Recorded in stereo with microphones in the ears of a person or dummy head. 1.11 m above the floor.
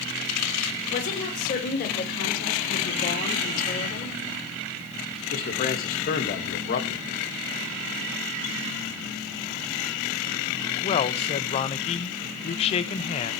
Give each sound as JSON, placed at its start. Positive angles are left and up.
{"t": 0.9, "sound": "a woman speaking", "side_deg": 45, "distance_m": 3.5}
{"t": 5.3, "sound": "a man speaking", "side_deg": 40, "distance_m": 1.7}
{"t": 10.8, "sound": "a man speaking", "side_deg": 25, "distance_m": 0.7}